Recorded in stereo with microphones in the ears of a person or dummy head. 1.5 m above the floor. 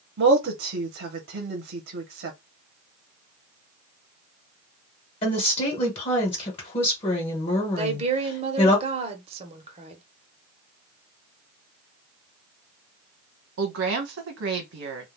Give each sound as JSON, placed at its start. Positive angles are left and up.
{"t": 0.2, "sound": "a woman speaking", "side_deg": -50, "distance_m": 0.8}
{"t": 5.2, "sound": "a woman speaking", "side_deg": 35, "distance_m": 1.3}
{"t": 7.8, "sound": "a woman speaking", "side_deg": -40, "distance_m": 1.0}
{"t": 13.6, "sound": "a woman speaking", "side_deg": -60, "distance_m": 0.9}